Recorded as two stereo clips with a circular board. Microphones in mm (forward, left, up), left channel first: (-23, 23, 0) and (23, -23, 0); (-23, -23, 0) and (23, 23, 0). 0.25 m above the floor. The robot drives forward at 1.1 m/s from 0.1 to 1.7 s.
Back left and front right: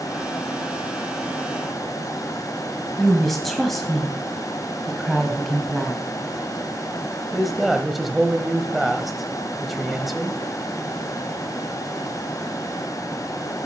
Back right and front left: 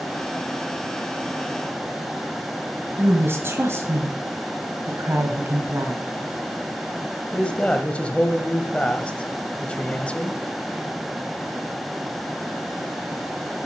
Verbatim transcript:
You mistrust me, he cried, looking black. It is that which is holding you fast, the tree answered.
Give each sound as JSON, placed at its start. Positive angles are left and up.
{"t": 3.0, "sound": "a woman speaking", "azimuth_deg": 50, "distance_m": 1.2}
{"t": 7.3, "sound": "a man speaking", "azimuth_deg": -130, "distance_m": 0.9}